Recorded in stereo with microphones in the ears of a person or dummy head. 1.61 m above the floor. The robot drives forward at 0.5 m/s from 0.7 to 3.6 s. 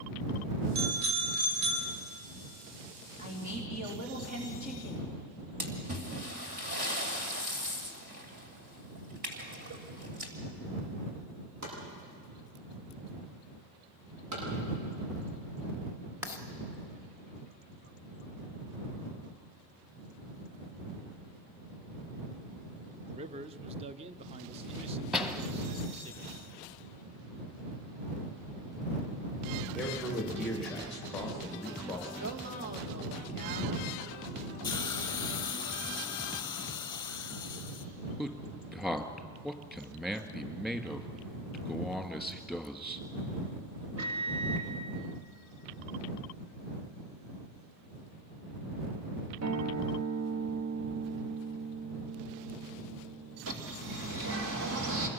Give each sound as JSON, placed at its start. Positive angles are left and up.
{"t": 0.8, "sound": "a bicycle bell", "side_deg": -65, "distance_m": 4.0}
{"t": 3.2, "sound": "a man speaking", "side_deg": -35, "distance_m": 3.5}
{"t": 5.6, "sound": "a splash", "side_deg": -40, "distance_m": 2.5}
{"t": 11.6, "sound": "chopping", "side_deg": -60, "distance_m": 8.5}
{"t": 16.2, "sound": "writing", "side_deg": -5, "distance_m": 1.5}
{"t": 23.1, "sound": "a man speaking", "side_deg": -35, "distance_m": 0.8}
{"t": 25.1, "sound": "a door slam", "side_deg": -5, "distance_m": 1.1}
{"t": 29.8, "sound": "a man speaking", "side_deg": 10, "distance_m": 2.0}
{"t": 32.2, "sound": "a woman speaking", "side_deg": -45, "distance_m": 1.8}
{"t": 34.6, "sound": "a hiss", "side_deg": 30, "distance_m": 1.1}
{"t": 38.2, "sound": "a man speaking", "side_deg": -5, "distance_m": 1.8}
{"t": 44.0, "sound": "a microwave", "side_deg": -65, "distance_m": 1.8}
{"t": 49.4, "sound": "a guitar", "side_deg": -75, "distance_m": 1.1}
{"t": 53.5, "sound": "a bird", "side_deg": -80, "distance_m": 2.5}